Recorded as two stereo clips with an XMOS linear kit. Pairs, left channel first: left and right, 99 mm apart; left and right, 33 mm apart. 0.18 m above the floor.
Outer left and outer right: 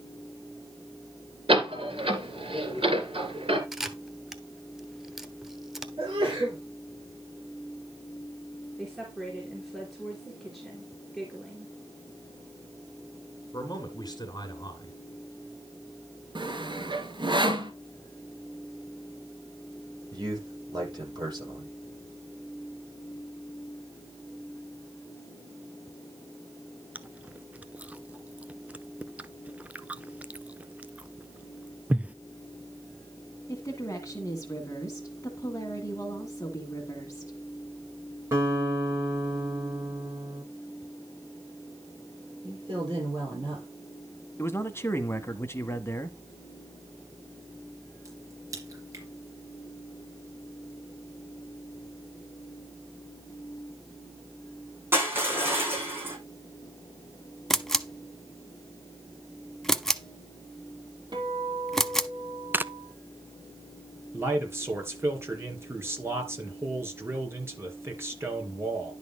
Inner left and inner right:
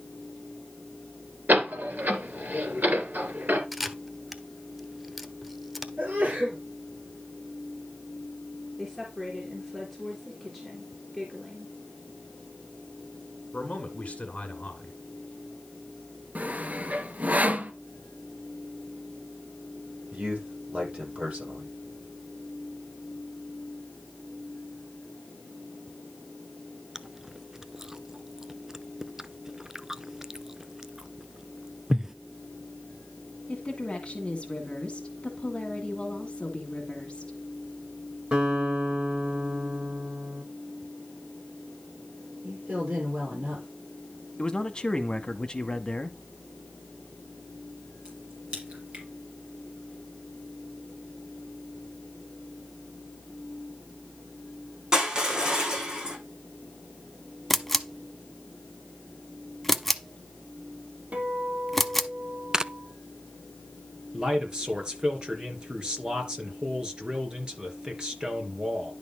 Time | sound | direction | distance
1.5 | a door slam | 65° right (ahead or behind) | 2.5 m
3.7 | a camera shutter | 5° right (ahead or behind) | 1.0 m
6.0 | a sneeze | 55° right (ahead or behind) | 3.5 m
8.8 | a woman speaking | centre (ahead or behind) | 3 m
13.5 | a man speaking | 40° left (ahead or behind) | 2 m
16.4 | sawing | 55° right (ahead or behind) | 1.2 m
20.1 | a man speaking | 45° right (ahead or behind) | 7 m
26.9 | chewing | 15° right (ahead or behind) | 0.6 m
33.5 | a woman speaking | 30° left (ahead or behind) | 2.0 m
38.3 | a guitar | 25° right (ahead or behind) | 10 m
42.4 | a woman speaking | 45° right (ahead or behind) | 5.5 m
44.4 | a man speaking | 25° left (ahead or behind) | 1.1 m
48.0 | a crack | 35° right (ahead or behind) | 4 m
54.9 | crushing | 25° right (ahead or behind) | 7.5 m
57.5 | a camera shutter | 5° left (ahead or behind) | 0.8 m
61.1 | a guitar | 50° right (ahead or behind) | 2.0 m
62.5 | tearing paper | 20° right (ahead or behind) | 0.5 m
64.1 | a man speaking | 25° right (ahead or behind) | 3.5 m